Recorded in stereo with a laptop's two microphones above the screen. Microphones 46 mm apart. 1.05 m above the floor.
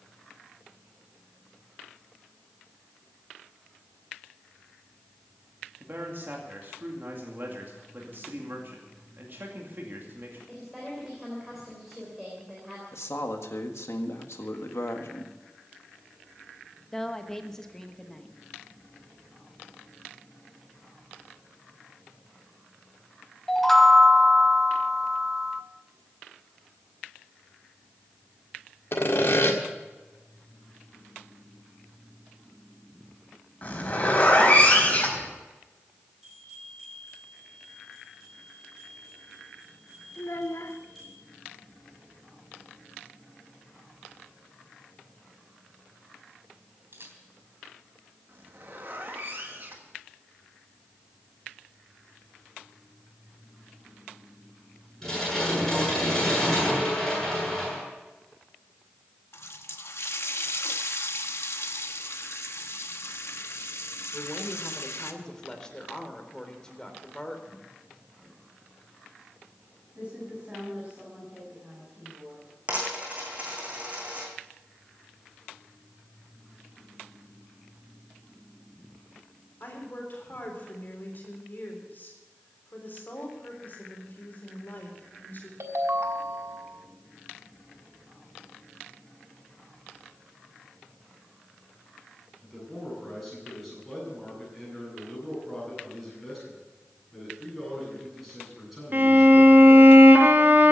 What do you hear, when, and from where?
5.8 s a man speaking: 50° right (ahead or behind), 2.5 m
10.5 s a woman speaking: 5° right (ahead or behind), 3.5 m
12.9 s a man speaking: 75° left (ahead or behind), 1.7 m
16.9 s a woman speaking: 15° left (ahead or behind), 1.1 m
23.5 s a chime: 5° left (ahead or behind), 0.8 m
28.9 s sawing: 60° left (ahead or behind), 1.6 m
33.6 s a zipper: 25° left (ahead or behind), 4.5 m
36.2 s a bell: 5° right (ahead or behind), 8 m
40.2 s a child speaking: 80° left, 1.7 m
46.9 s a camera shutter: 55° right (ahead or behind), 3.5 m
48.3 s a zipper: 45° right (ahead or behind), 1.5 m
55.0 s dishes clattering: 10° left (ahead or behind), 8.5 m
59.3 s a running tap: 65° left (ahead or behind), 1.0 m
64.1 s a woman speaking: 15° left (ahead or behind), 3 m
68.2 s typing on a keyboard: 25° right (ahead or behind), 7 m
72.7 s a dropped coin: 25° right (ahead or behind), 2.5 m
79.6 s a woman speaking: 45° left (ahead or behind), 3.5 m
85.6 s a ringtone: 80° right, 1.6 m
92.4 s a man speaking: 5° left (ahead or behind), 7.5 m
98.9 s a violin: 50° right (ahead or behind), 1.4 m